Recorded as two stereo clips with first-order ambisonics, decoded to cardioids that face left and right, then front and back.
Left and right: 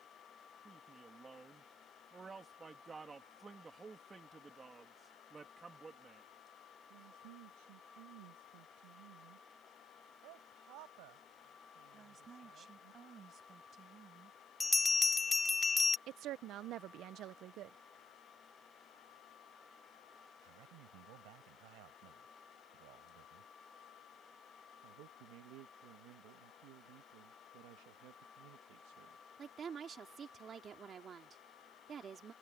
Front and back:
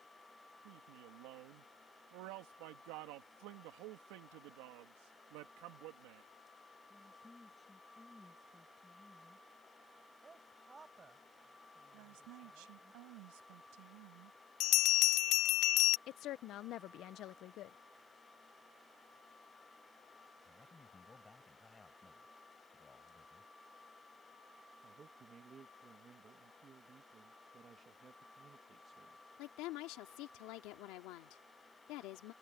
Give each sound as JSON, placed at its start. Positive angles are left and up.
{"t": 0.7, "sound": "a man speaking", "azimuth_deg": -165}
{"t": 6.9, "sound": "a woman speaking", "azimuth_deg": -80}
{"t": 10.2, "sound": "a woman speaking", "azimuth_deg": -105}
{"t": 11.9, "sound": "a woman speaking", "azimuth_deg": -155}
{"t": 14.6, "sound": "a bell", "azimuth_deg": 15}
{"t": 16.1, "sound": "a woman speaking", "azimuth_deg": -45}
{"t": 20.4, "sound": "a man speaking", "azimuth_deg": -75}
{"t": 24.8, "sound": "a man speaking", "azimuth_deg": -110}
{"t": 29.4, "sound": "a woman speaking", "azimuth_deg": -25}